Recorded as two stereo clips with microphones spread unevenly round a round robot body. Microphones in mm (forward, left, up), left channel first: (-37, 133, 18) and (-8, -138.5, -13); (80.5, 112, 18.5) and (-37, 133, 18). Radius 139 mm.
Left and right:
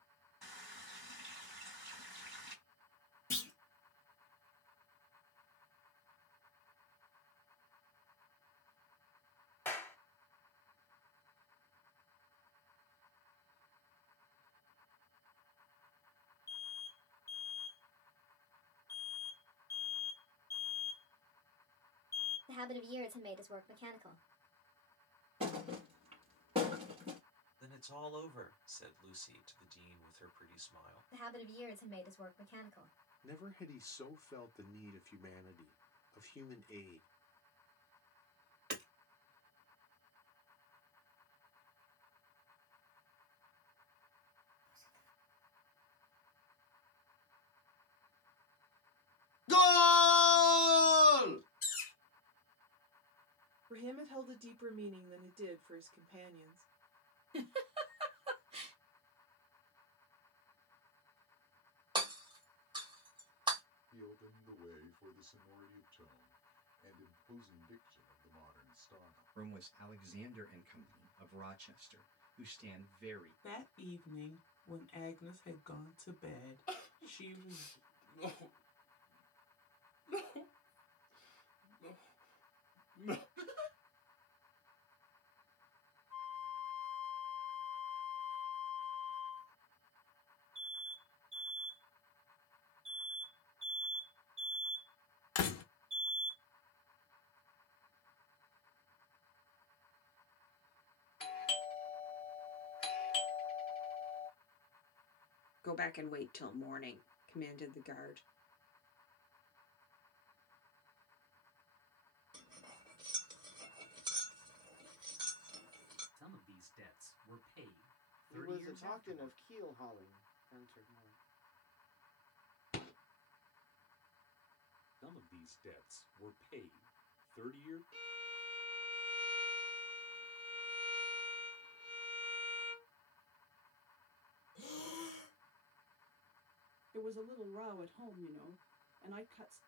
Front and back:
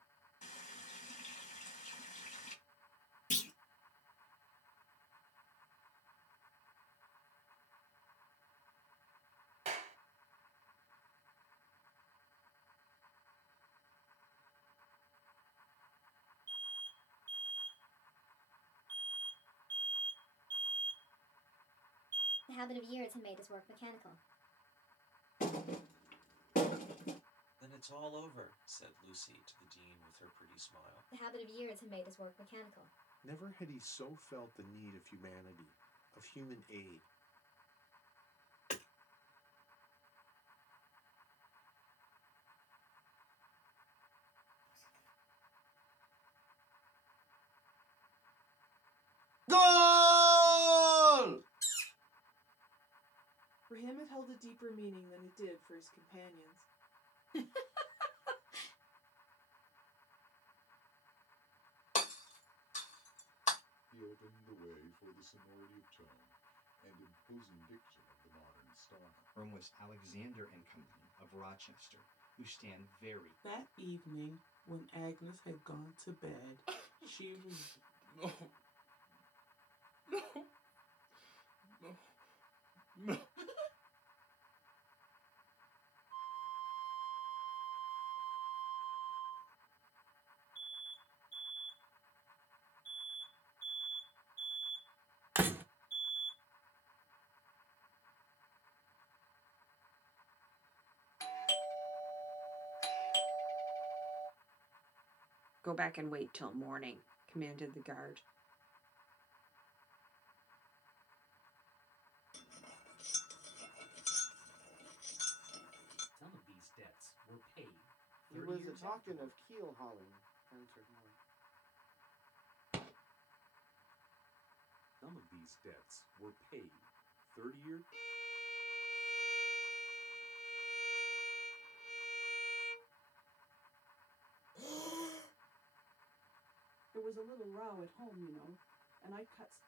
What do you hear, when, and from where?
0.4 s a running tap: straight ahead, 2 m
3.3 s a clunk: 15° left, 0.7 m
9.7 s a clap: 175° right, 0.8 m
16.5 s an alarm: straight behind, 1.2 m
22.5 s a woman speaking: 25° right, 1.0 m
25.4 s a thud: 10° right, 1.3 m
27.6 s a man speaking: 5° left, 2 m
31.1 s a woman speaking: 15° left, 1.8 m
33.2 s a man speaking: 15° left, 0.7 m
38.7 s hammering: 35° right, 1.8 m
44.6 s whispering: 10° right, 1.8 m
49.5 s a shout: 115° left, 1.1 m
51.6 s a bird: 40° left, 1.4 m
53.7 s a woman speaking: 50° right, 0.8 m
57.3 s a giggle: 45° right, 0.9 m
62.0 s hammering: 10° right, 1.1 m
63.9 s a man speaking: straight ahead, 1.8 m
69.3 s a man speaking: 45° right, 1.5 m
73.4 s a woman speaking: 35° left, 1.7 m
76.7 s crying: 105° left, 1.1 m
83.4 s a giggle: 45° right, 1.9 m
86.1 s a flute: 10° right, 1.3 m
90.5 s an alarm: 35° right, 1.7 m
95.3 s a door slam: 100° left, 0.7 m
101.2 s a doorbell: 30° left, 1.3 m
105.6 s a woman speaking: 105° left, 0.7 m
112.3 s cutlery clinking: 15° right, 0.9 m
116.2 s a man speaking: 15° right, 2 m
118.3 s a man speaking: 135° left, 0.8 m
122.7 s a rattle: 115° left, 1.1 m
125.0 s a man speaking: 145° left, 0.7 m
127.9 s a violin: 15° right, 0.7 m
134.6 s breathing: 55° left, 1.2 m
136.9 s a woman speaking: 130° right, 0.8 m